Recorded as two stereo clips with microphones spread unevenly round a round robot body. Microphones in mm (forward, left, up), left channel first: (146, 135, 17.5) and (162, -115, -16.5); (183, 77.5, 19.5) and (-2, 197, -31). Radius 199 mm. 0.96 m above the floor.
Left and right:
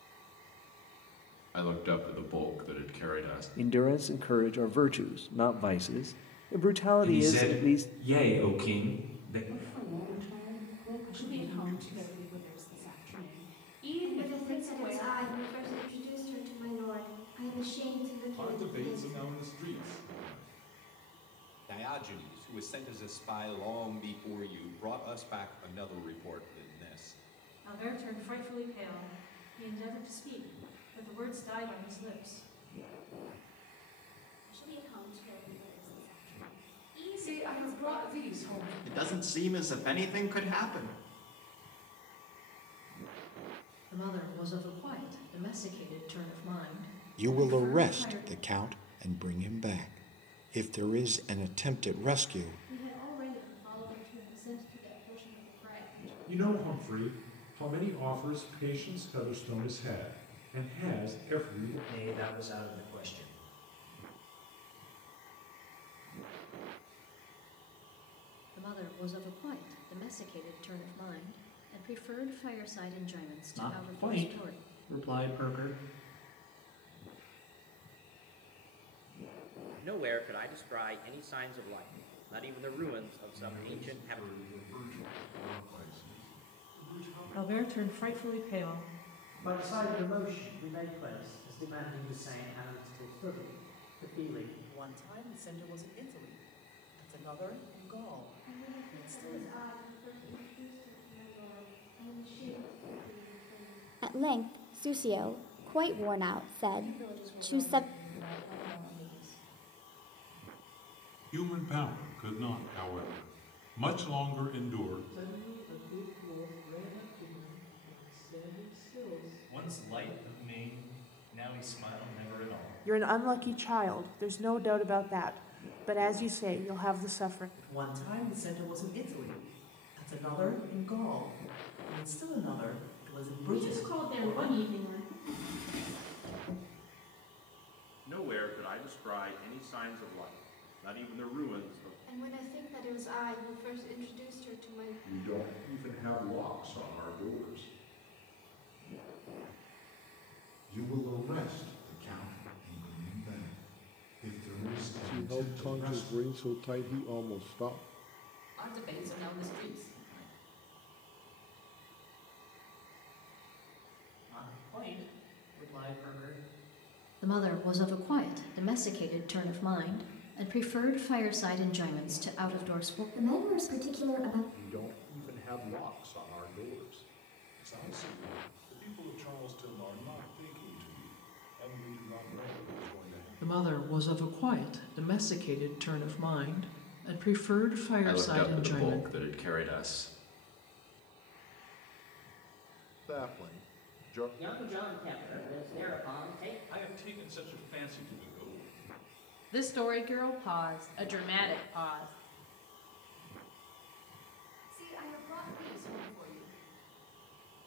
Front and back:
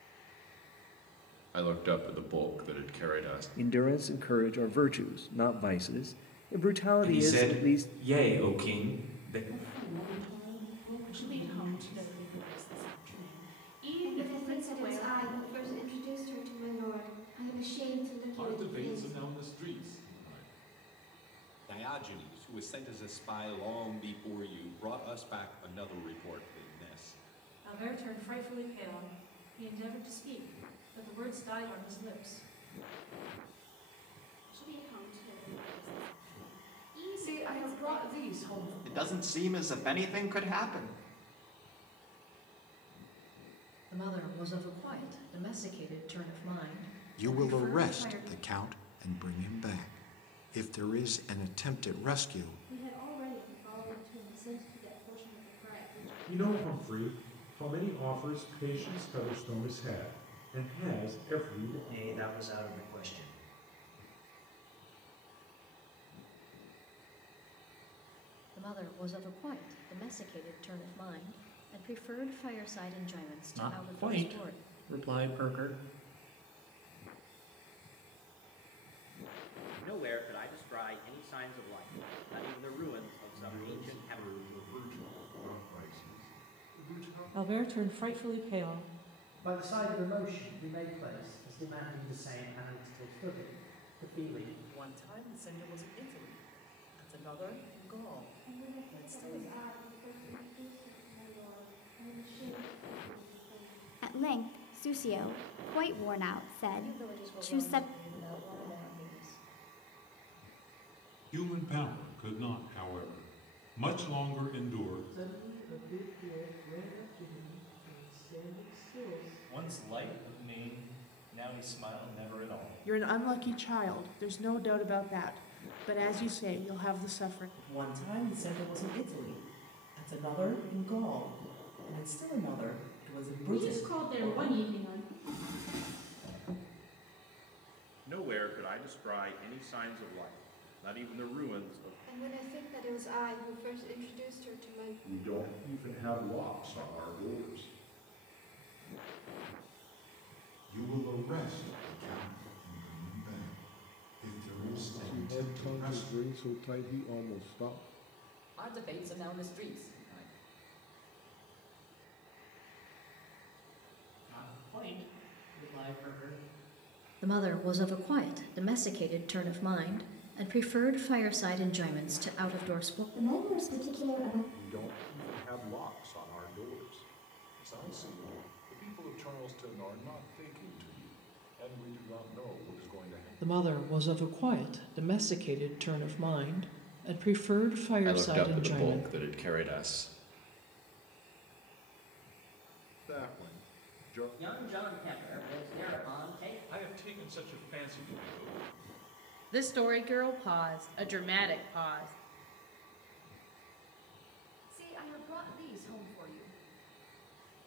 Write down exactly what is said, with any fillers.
I looked up at the bulk that had carried us. Endurance and courage are virtues, not vices, and brutality and he is said, at least... Yea, O king. The... Diogenes, who was sent as a spy long before you, brought us back another report than this. Albert turned frightfully pale. He endeavored to speak, but the words died on his lips. See, I have brought these home. It doesn't seem as if anything could happen. The mother was of a quiet, domesticated turn of mind. You will arrest the Count and bring him back. If there is an attempted rescue... We had already followed to and sent to that portion of the craft. You know, Humphrey, how many offers Patience Featherstone has had, and has every... Nay, that was out of the question. The mother was of a quiet, domesticated turn of mind, and preferred fireside enjoyments to outdoor sport. Replied Perker. Nowhere could I descry any signs of life, not even the ruins of some ancient heaven. Albert turned frightfully pale. By the side of emotion, we made place as demanding the same analytical study, the feeling. One time the sender was in Italy, at another in Gaul. And we have still is At length, Susio, quite worn out, said, choose sub... Human power could not, however, much longer endure. One's light of mane, now he smiled never at all. You're an unlucky child, there's no doubt about that. But as you say, you'll have the suffering. One time the center was in Italy, at another in Gaul, and still another it was in Britain. We just called there one evening. Nowhere could I descry any signs of life. Not even the ruins of... And when I think that it was I who first introduced her to my... We don't even have locks on our doors. You will arrest the Count and bring him back. If there is an attempt to tongue his ring so tight he almost stopped. Our debates are now in the streets. Not a point, replied Perker. The mother was of a quiet, domesticated turn of mind, and preferred fireside enjoyments to out-of-door sport. The man was particular about... We don't even have locks on our doors. Sounds simple. The people of Charleston are not thinking to you, and we do not know what is going to happen. The mother was of a quiet, domesticated turn of mind, and preferred fireside enjoyment. I looked up at the bulk that had carried us. Baffling. Jo Young John Pepper was thereupon taken. I have taken such a fancy to you. This story girl paused, a dramatic pause. See, I have brought these home for you.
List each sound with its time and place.
1.5 s a man speaking: 135° left, 1.3 m
3.6 s a man speaking: 25° left, 0.7 m
7.0 s a man speaking: 150° left, 2.5 m
9.5 s a woman speaking: 175° right, 3.5 m
11.1 s a woman speaking: 165° left, 2.5 m
14.0 s a woman speaking: 100° left, 8.5 m
18.4 s a man speaking: 170° right, 3 m
21.7 s a man speaking: 35° left, 2.5 m
27.6 s a woman speaking: 140° left, 6.5 m
34.5 s a woman speaking: 100° left, 2.5 m
37.2 s a woman speaking: 130° left, 6 m
38.8 s a man speaking: 65° left, 3 m
43.9 s a woman speaking: 110° left, 4.5 m
47.2 s a man speaking: 25° right, 0.6 m
52.7 s a woman speaking: 115° left, 9 m
56.3 s a man speaking: 135° right, 2 m
61.9 s a man speaking: 140° left, 5 m
68.6 s a woman speaking: 55° left, 1.8 m
73.5 s a man speaking: 150° left, 1.1 m
79.8 s a man speaking: 85° right, 0.6 m
83.3 s a man speaking: 150° left, 4 m
87.3 s a woman speaking: 150° left, 0.7 m
89.4 s a man speaking: 105° left, 4.5 m
94.6 s a woman speaking: 45° left, 4 m
98.5 s a woman speaking: 90° left, 5 m
104.0 s a woman speaking: 15° right, 0.6 m
106.8 s a woman speaking: 55° left, 4 m
111.3 s a man speaking: 25° left, 3 m
115.1 s a woman speaking: 140° left, 5.5 m
119.5 s a man speaking: 80° left, 6 m
122.8 s a woman speaking: 25° right, 0.6 m
127.6 s a woman speaking: 95° left, 6.5 m
133.5 s a woman speaking: 175° right, 1.9 m
135.1 s a drawer: 65° left, 2.5 m
138.1 s a man speaking: 130° left, 1.3 m
142.1 s a woman speaking: 95° left, 3.5 m
145.0 s a man speaking: 115° left, 8.5 m
150.7 s a man speaking: 170° left, 3 m
155.0 s a man speaking: 5° right, 0.5 m
158.6 s a man speaking: 65° left, 3.5 m
164.3 s a man speaking: 135° left, 8.5 m
167.2 s a woman speaking: 120° left, 1.3 m
173.2 s a woman speaking: 135° right, 1.9 m
174.5 s a man speaking: 45° left, 3 m
177.6 s a man speaking: 65° left, 3.5 m
183.4 s a woman speaking: 120° left, 1.1 m
188.1 s a man speaking: 135° left, 1.2 m
193.1 s a man speaking: 15° left, 1.2 m
194.4 s a man speaking: straight behind, 2 m
196.7 s a man speaking: 105° left, 4 m
199.5 s a woman speaking: 130° left, 1.0 m
204.7 s a woman speaking: 135° left, 6 m